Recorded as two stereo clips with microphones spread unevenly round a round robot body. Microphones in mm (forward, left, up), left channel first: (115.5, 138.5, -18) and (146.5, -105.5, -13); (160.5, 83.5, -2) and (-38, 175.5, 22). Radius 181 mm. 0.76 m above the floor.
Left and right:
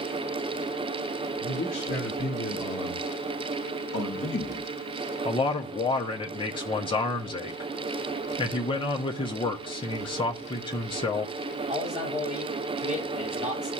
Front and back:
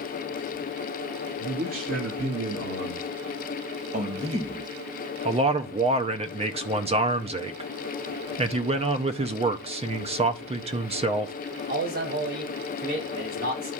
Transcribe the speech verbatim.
What's your opinion on, on reading? A lot of water in it makes one's arms ache. And he went on with his work, singing softly to himself. Always unholy, to it and its lots,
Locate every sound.
1.4 s a man speaking: 145° left, 2.5 m; by 4.7 s 80° left, 1.1 m
5.2 s a man speaking: 125° left, 0.6 m
11.7 s a man speaking: 165° right, 2.5 m